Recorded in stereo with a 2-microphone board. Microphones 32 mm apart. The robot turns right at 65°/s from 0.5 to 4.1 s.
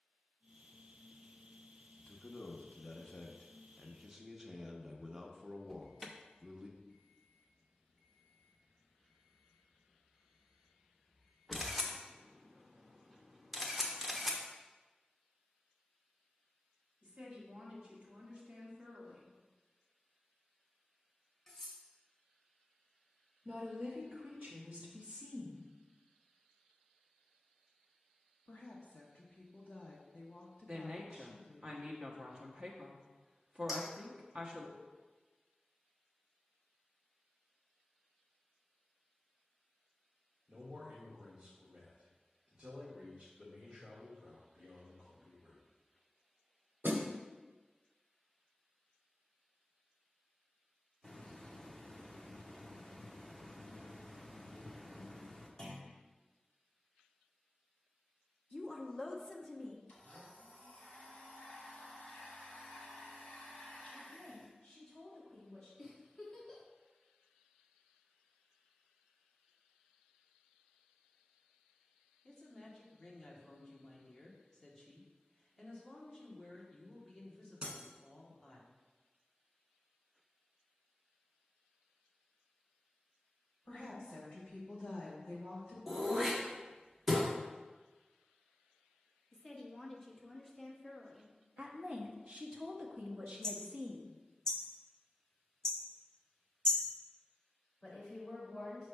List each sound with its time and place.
2.0 s a man speaking: 55° left, 0.8 m; by 6.7 s 170° right, 0.8 m
5.7 s an alarm: 5° left (ahead or behind), 0.7 m
11.5 s a camera shutter: centre (ahead or behind), 0.8 m
17.0 s a woman speaking: 35° right (ahead or behind), 1.5 m
21.5 s cutlery clinking: 15° left (ahead or behind), 2 m
23.4 s a woman speaking: 45° right (ahead or behind), 1.0 m
28.5 s a woman speaking: 50° left (ahead or behind), 0.8 m
30.7 s a woman speaking: 30° right (ahead or behind), 0.8 m
33.7 s a clink: 5° right (ahead or behind), 1.5 m
40.5 s a man speaking: 25° right (ahead or behind), 1.4 m
46.8 s a snare drum: 85° right, 0.9 m
51.0 s a hiss: 30° left (ahead or behind), 0.8 m
55.6 s a clunk: 25° left (ahead or behind), 1.3 m
58.5 s a woman speaking: 20° left (ahead or behind), 0.8 m
59.9 s a blender: 50° left (ahead or behind), 1.4 m
63.9 s a woman speaking: 25° left (ahead or behind), 3 m
65.8 s a giggle: 20° left (ahead or behind), 1.5 m
72.2 s a woman speaking: 25° left (ahead or behind), 1.1 m
77.6 s breaking glass: 25° right (ahead or behind), 1.3 m
83.7 s a woman speaking: 35° left (ahead or behind), 2.5 m
85.9 s throat clearing: centre (ahead or behind), 1.4 m
89.3 s a woman speaking: 20° left (ahead or behind), 0.9 m
91.6 s a woman speaking: 35° right (ahead or behind), 0.8 m
93.4 s hammering: 25° left (ahead or behind), 0.6 m
97.8 s a woman speaking: 25° left (ahead or behind), 2.5 m